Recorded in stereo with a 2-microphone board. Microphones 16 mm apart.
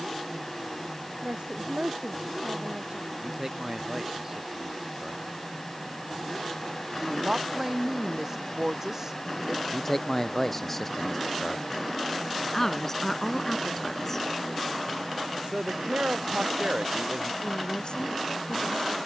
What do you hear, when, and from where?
1.2 s a woman speaking: 75° right (ahead or behind)
3.2 s a man speaking: 30° right (ahead or behind)
7.0 s a woman speaking: 30° right (ahead or behind)
9.7 s a man speaking: 10° left (ahead or behind)
12.5 s a woman speaking: 20° left (ahead or behind)
15.4 s a man speaking: 70° right (ahead or behind)
17.4 s a woman speaking: 50° left (ahead or behind)